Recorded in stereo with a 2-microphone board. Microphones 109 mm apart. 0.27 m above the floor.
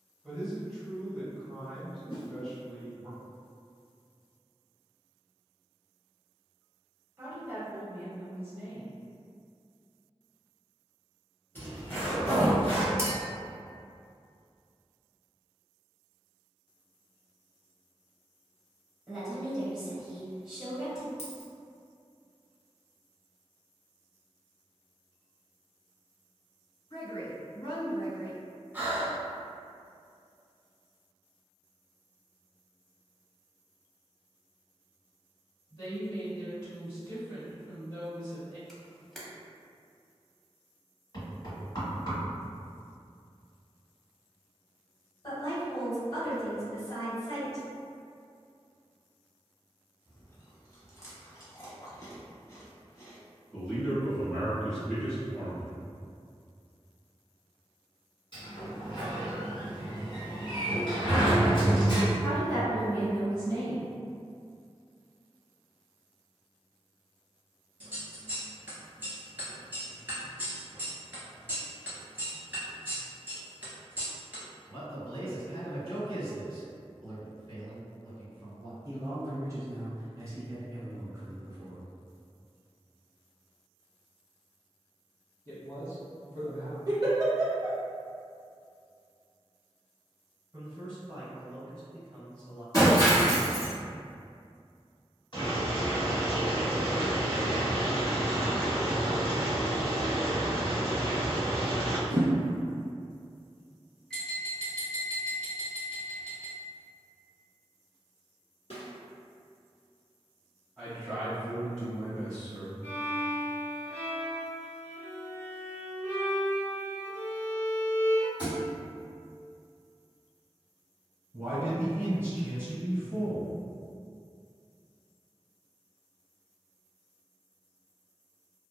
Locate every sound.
0.2 s a man speaking: 5° left (ahead or behind), 1.0 m
2.1 s a whoosh: 55° left (ahead or behind), 0.5 m
7.2 s a woman speaking: 25° right (ahead or behind), 1.0 m
11.6 s a zipper: 20° left (ahead or behind), 1.0 m
13.0 s a clink: 25° right (ahead or behind), 0.6 m
19.1 s a woman speaking: centre (ahead or behind), 1.1 m
21.2 s a dropped coin: 80° left, 1.1 m
26.9 s a woman speaking: 45° left (ahead or behind), 1.8 m
28.7 s breathing: 20° right (ahead or behind), 0.7 m
35.7 s a woman speaking: 35° left (ahead or behind), 1.8 m
38.7 s a camera shutter: 5° left (ahead or behind), 0.6 m
41.1 s knocking: 40° left (ahead or behind), 1.6 m
45.2 s a woman speaking: 40° left (ahead or behind), 1.5 m
50.1 s chewing: 30° left (ahead or behind), 0.7 m
53.5 s a man speaking: 10° left (ahead or behind), 1.3 m
58.3 s a sliding door: 50° left (ahead or behind), 1.9 m
62.2 s a woman speaking: 30° left (ahead or behind), 1.9 m
67.8 s scissors: 15° right (ahead or behind), 1.2 m
74.7 s a man speaking: 40° left (ahead or behind), 2.0 m
78.8 s a man speaking: 30° right (ahead or behind), 1.0 m
85.5 s a man speaking: 25° left (ahead or behind), 1.6 m
86.9 s a giggle: 35° right (ahead or behind), 0.6 m
90.5 s a man speaking: 25° right (ahead or behind), 1.1 m
92.7 s breaking glass: 35° left (ahead or behind), 1.4 m
95.3 s boiling: 50° left (ahead or behind), 1.3 m
102.1 s a whoosh: 20° right (ahead or behind), 1.1 m
104.1 s tapping: 10° left (ahead or behind), 1.4 m
108.7 s a snare drum: 65° left (ahead or behind), 1.0 m
110.8 s a man speaking: 10° left (ahead or behind), 1.8 m
112.8 s a violin: 25° left (ahead or behind), 1.4 m
118.4 s a thud: 45° left (ahead or behind), 1.6 m
121.3 s a man speaking: 25° right (ahead or behind), 1.3 m